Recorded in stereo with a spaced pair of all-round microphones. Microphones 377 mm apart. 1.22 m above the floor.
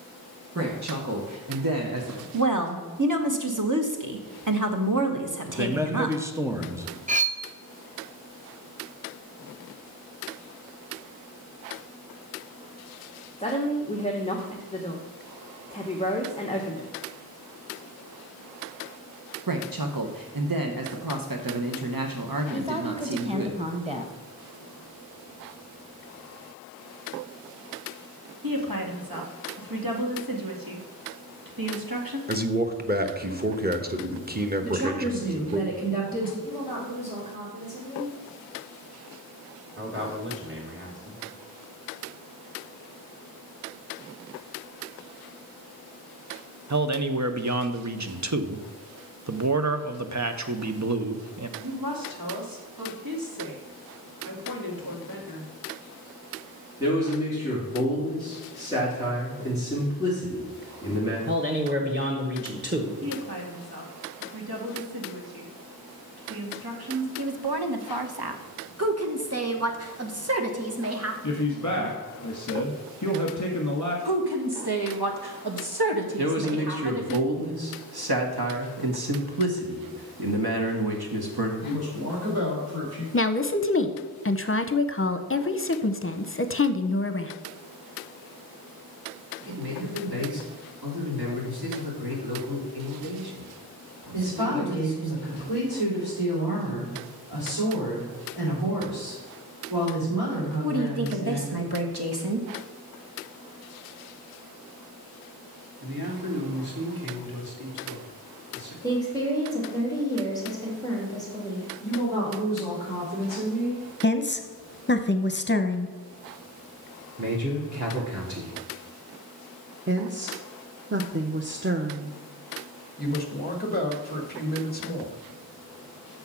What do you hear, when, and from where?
0.6 s a woman speaking: 40° right (ahead or behind), 1.6 m; by 2.2 s 50° right (ahead or behind), 1.1 m
2.3 s a woman speaking: 50° right (ahead or behind), 1.1 m
5.5 s a man speaking: 5° right (ahead or behind), 0.9 m
7.1 s cutlery clinking: 20° right (ahead or behind), 0.5 m
13.4 s a woman speaking: 15° left (ahead or behind), 1.0 m
19.5 s a woman speaking: 60° right (ahead or behind), 0.8 m
22.5 s a woman speaking: 15° right (ahead or behind), 1.3 m
28.4 s a woman speaking: 65° right (ahead or behind), 1.7 m
32.3 s a man speaking: 25° right (ahead or behind), 0.9 m
34.6 s a woman speaking: 25° right (ahead or behind), 2.5 m
36.4 s a woman speaking: 20° right (ahead or behind), 3 m
39.8 s a man speaking: 30° right (ahead or behind), 1.7 m
46.7 s a man speaking: 45° right (ahead or behind), 0.7 m
51.6 s a woman speaking: 65° right (ahead or behind), 2.5 m
56.8 s a man speaking: 10° right (ahead or behind), 3 m
61.3 s a man speaking: 30° right (ahead or behind), 1.2 m
63.0 s a woman speaking: 75° right (ahead or behind), 2.5 m
67.2 s a woman speaking: 80° right, 1.0 m
68.8 s a woman speaking: 40° right (ahead or behind), 1.3 m
71.2 s a man speaking: 50° left (ahead or behind), 1.6 m
74.0 s a woman speaking: 80° right, 1.6 m
76.2 s a man speaking: 75° right (ahead or behind), 1.6 m
81.6 s a man speaking: 40° right (ahead or behind), 3.5 m
83.1 s a woman speaking: 35° left (ahead or behind), 0.6 m
89.5 s a man speaking: 85° right, 3.5 m
94.1 s a woman speaking: 75° right (ahead or behind), 4 m
100.6 s a woman speaking: 80° right, 1.6 m
105.8 s a man speaking: 65° right (ahead or behind), 2 m
108.8 s a woman speaking: 10° left (ahead or behind), 2.5 m
111.8 s a woman speaking: 25° right (ahead or behind), 4.5 m
114.0 s a woman speaking: 30° left (ahead or behind), 0.6 m
117.2 s a man speaking: 50° right (ahead or behind), 1.4 m
119.9 s a woman speaking: 30° right (ahead or behind), 0.6 m
123.0 s a man speaking: 25° left (ahead or behind), 1.5 m